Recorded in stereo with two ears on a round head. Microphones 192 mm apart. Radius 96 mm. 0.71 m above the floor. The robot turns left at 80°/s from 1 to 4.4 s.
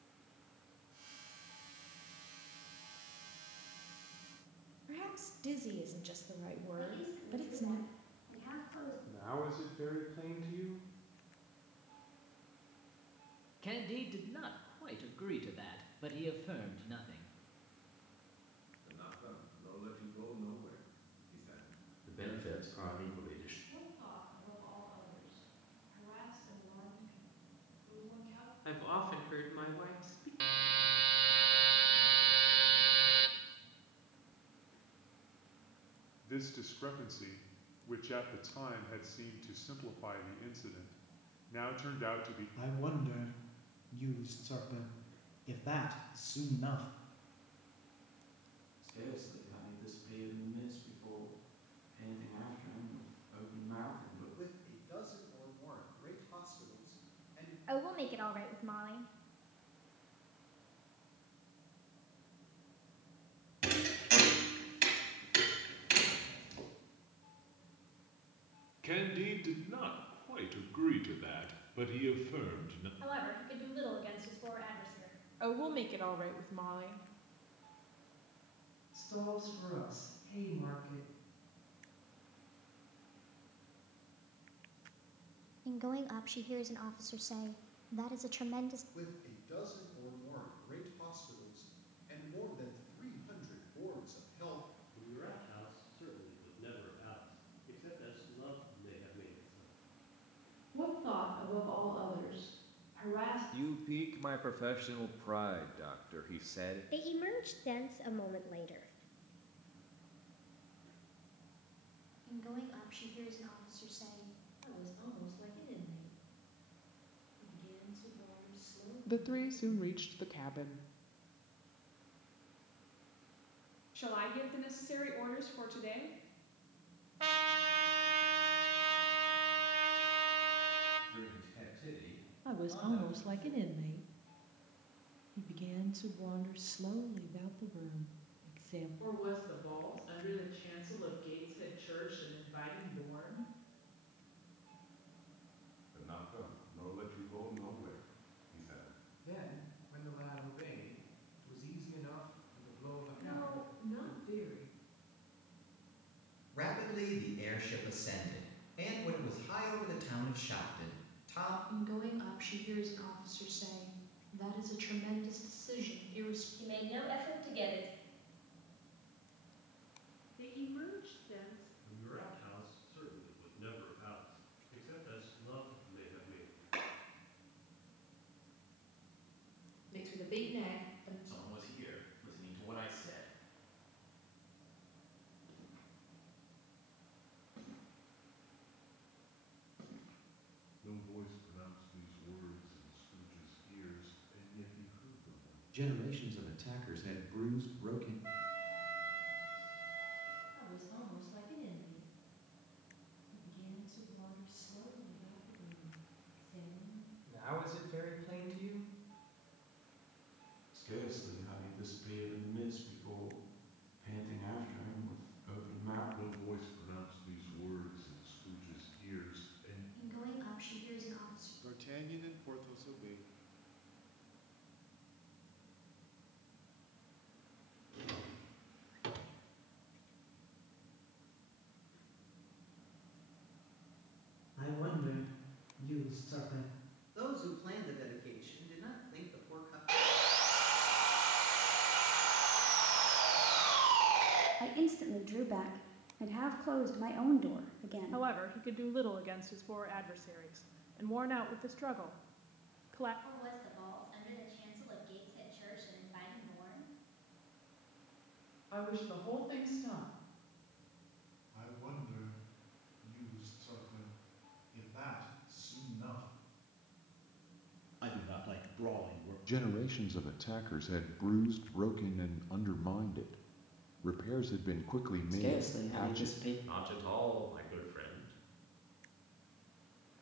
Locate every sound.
4.9 s a woman speaking: 30° right (ahead or behind), 1.2 m
6.8 s a woman speaking: 80° left, 4 m
9.1 s a man speaking: centre (ahead or behind), 1.3 m
13.6 s a man speaking: centre (ahead or behind), 1.0 m
18.9 s a man speaking: 55° right (ahead or behind), 3.5 m
22.1 s a man speaking: 10° left (ahead or behind), 2 m
23.7 s a woman speaking: 55° right (ahead or behind), 5 m
28.6 s a woman speaking: 65° left (ahead or behind), 1.6 m
30.4 s a buzzer: 50° right (ahead or behind), 0.6 m
36.2 s a man speaking: 15° left (ahead or behind), 1.1 m
42.6 s a man speaking: 35° left (ahead or behind), 1.5 m
48.8 s a man speaking: 70° right (ahead or behind), 4.5 m
54.4 s a man speaking: 10° left (ahead or behind), 3 m
57.7 s a woman speaking: 10° right (ahead or behind), 0.9 m
63.6 s a thud: 40° right (ahead or behind), 1.6 m
68.8 s a man speaking: 40° right (ahead or behind), 1.6 m
73.0 s a woman speaking: 25° right (ahead or behind), 2.5 m
75.4 s a woman speaking: 25° right (ahead or behind), 1.0 m
78.9 s a woman speaking: 60° left (ahead or behind), 4.5 m
85.7 s a woman speaking: 15° right (ahead or behind), 0.5 m
88.9 s a man speaking: 55° left (ahead or behind), 2.5 m
94.9 s a man speaking: 55° left (ahead or behind), 1.5 m
100.7 s a woman speaking: 65° right (ahead or behind), 2 m
103.5 s a man speaking: 15° right (ahead or behind), 0.6 m
106.9 s a woman speaking: 35° left (ahead or behind), 0.5 m
112.3 s a woman speaking: 5° right (ahead or behind), 2 m
114.6 s a woman speaking: 50° left (ahead or behind), 2.5 m
119.1 s a woman speaking: 20° left (ahead or behind), 0.5 m
124.0 s a woman speaking: 35° left (ahead or behind), 1.6 m
127.2 s a trumpet: 30° right (ahead or behind), 0.8 m
131.1 s a man speaking: 20° left (ahead or behind), 6 m
132.4 s a woman speaking: 40° right (ahead or behind), 0.8 m
139.0 s a woman speaking: 70° left (ahead or behind), 2.5 m
145.9 s a man speaking: 10° right (ahead or behind), 4 m
149.2 s a man speaking: 75° left (ahead or behind), 2.5 m
153.2 s a woman speaking: 75° left (ahead or behind), 3 m
156.5 s a man speaking: 55° left (ahead or behind), 2.5 m
161.7 s a woman speaking: 50° right (ahead or behind), 2.5 m
166.6 s a woman speaking: 25° right (ahead or behind), 4 m
170.4 s a woman speaking: 60° left (ahead or behind), 1.1 m
171.8 s a man speaking: 75° left (ahead or behind), 3.5 m
176.7 s a clap: 80° right, 5.5 m
179.9 s a woman speaking: 35° left (ahead or behind), 2.5 m
181.2 s a man speaking: 10° left (ahead or behind), 4.5 m
185.5 s footsteps: 85° right, 5 m; by 190.2 s 45° right (ahead or behind), 4.5 m
190.8 s a man speaking: 30° left (ahead or behind), 2 m
195.7 s a man speaking: 40° right (ahead or behind), 1.8 m
198.2 s a flute: 15° right (ahead or behind), 1.0 m
200.6 s a woman speaking: 40° left (ahead or behind), 4 m
207.3 s a man speaking: 35° right (ahead or behind), 3.5 m
210.7 s a man speaking: 65° right (ahead or behind), 4.5 m
216.2 s a man speaking: 55° left (ahead or behind), 1.5 m
219.9 s a woman speaking: 65° left (ahead or behind), 3 m
221.6 s a man speaking: 60° right (ahead or behind), 1.2 m
227.9 s a drawer: 60° right (ahead or behind), 0.8 m
234.6 s a man speaking: 60° left (ahead or behind), 2 m
237.2 s a man speaking: 55° right (ahead or behind), 3 m
239.9 s sawing: 70° right (ahead or behind), 1.1 m
244.6 s a woman speaking: 15° right (ahead or behind), 1.1 m
248.1 s a woman speaking: 15° right (ahead or behind), 0.6 m
253.2 s a woman speaking: 80° right, 5 m
258.7 s a woman speaking: 20° left (ahead or behind), 3 m
261.5 s a man speaking: 35° right (ahead or behind), 4.5 m
268.0 s a man speaking: 65° right (ahead or behind), 1.0 m
269.5 s a man speaking: 20° left (ahead or behind), 0.6 m
275.3 s a man speaking: 30° left (ahead or behind), 1.2 m
276.6 s a man speaking: 75° right (ahead or behind), 2.5 m